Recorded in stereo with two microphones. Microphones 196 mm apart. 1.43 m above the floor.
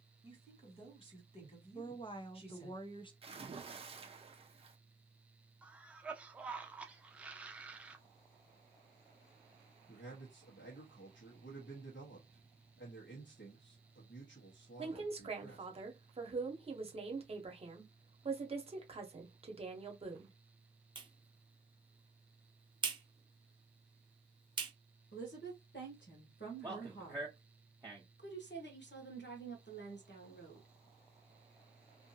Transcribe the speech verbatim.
You think of those who think of you. For a while, the said. warriors... Their habits of agriculture would have been developed, and their instincts of mutual slaughter... Lincoln's grandfather, for whom he was named Abraham, was a distant cousin to Daniel Boone. Elizabeth thanked him from Welcome her heart. Her. Harry. Could you say that you saw them driving up the Lansdowne Road?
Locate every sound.
0.2 s a woman speaking: 30° left (ahead or behind), 1.6 m
1.8 s a woman speaking: 25° left (ahead or behind), 0.7 m
3.2 s a splash: 30° right (ahead or behind), 0.6 m
5.6 s a cough: 5° right (ahead or behind), 0.6 m
9.9 s a man speaking: 75° left (ahead or behind), 1.0 m
14.8 s a woman speaking: 30° right (ahead or behind), 0.8 m
20.9 s a clap: 25° right (ahead or behind), 0.8 m
25.1 s a woman speaking: 65° left (ahead or behind), 1.1 m
26.6 s a man speaking: 15° right (ahead or behind), 0.7 m
28.2 s a woman speaking: 70° left (ahead or behind), 1.0 m